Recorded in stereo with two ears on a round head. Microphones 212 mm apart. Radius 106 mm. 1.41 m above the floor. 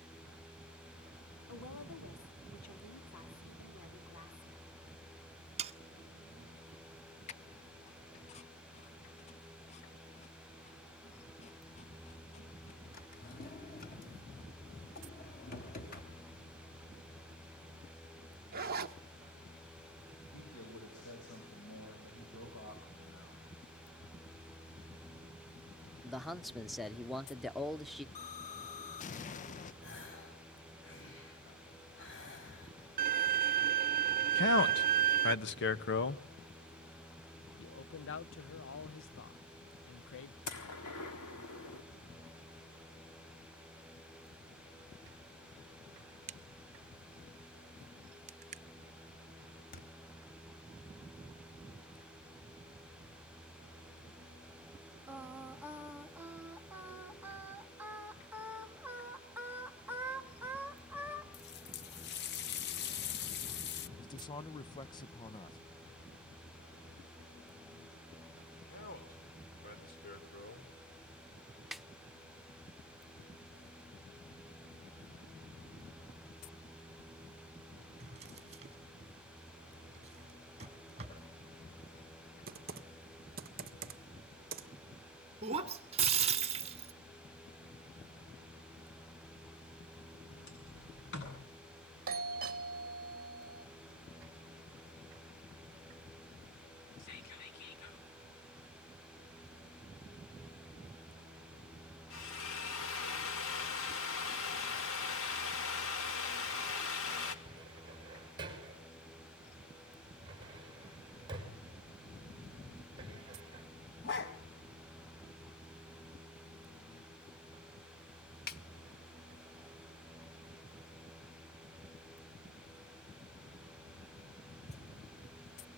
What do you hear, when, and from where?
1.5 s a woman speaking: 80° left, 3.5 m
5.6 s sawing: 25° right (ahead or behind), 0.9 m
7.3 s a squeak: 30° left (ahead or behind), 0.5 m
12.9 s a drawer: 40° left (ahead or behind), 3.5 m
18.5 s a zipper: 45° right (ahead or behind), 1.3 m
20.3 s a man speaking: 70° left (ahead or behind), 7 m
26.0 s a man speaking: centre (ahead or behind), 1.0 m
28.1 s an explosion: 35° left (ahead or behind), 0.5 m
29.8 s a gasp: 55° left (ahead or behind), 9 m
33.0 s a violin: 40° right (ahead or behind), 0.6 m
34.4 s a man speaking: 50° left (ahead or behind), 1.6 m
37.6 s a man speaking: 60° left (ahead or behind), 0.9 m
40.5 s a gunshot: 75° left (ahead or behind), 4 m
46.3 s a crack: 30° right (ahead or behind), 0.8 m
49.7 s a thud: 40° left (ahead or behind), 2.5 m
55.1 s singing: 10° right (ahead or behind), 2.5 m
61.3 s a running tap: 50° left (ahead or behind), 0.9 m
64.0 s a man speaking: 20° left (ahead or behind), 0.8 m
68.7 s a man speaking: 40° left (ahead or behind), 5 m
71.7 s a snare drum: centre (ahead or behind), 0.7 m
78.0 s a drawer: 30° right (ahead or behind), 5 m
82.5 s typing on a keyboard: 40° right (ahead or behind), 1.5 m
85.4 s breaking glass: 30° right (ahead or behind), 2 m
90.3 s a sliding door: 55° left (ahead or behind), 9 m
92.1 s a doorbell: 45° right (ahead or behind), 2.0 m
97.0 s whispering: 85° left, 3 m
102.1 s a drill: 60° left (ahead or behind), 2.5 m
107.5 s a cupboard door: 20° right (ahead or behind), 6 m
114.0 s a dog barking: 50° left (ahead or behind), 2.5 m
118.5 s a snare drum: 45° left (ahead or behind), 1.3 m
124.7 s a thud: 35° left (ahead or behind), 6 m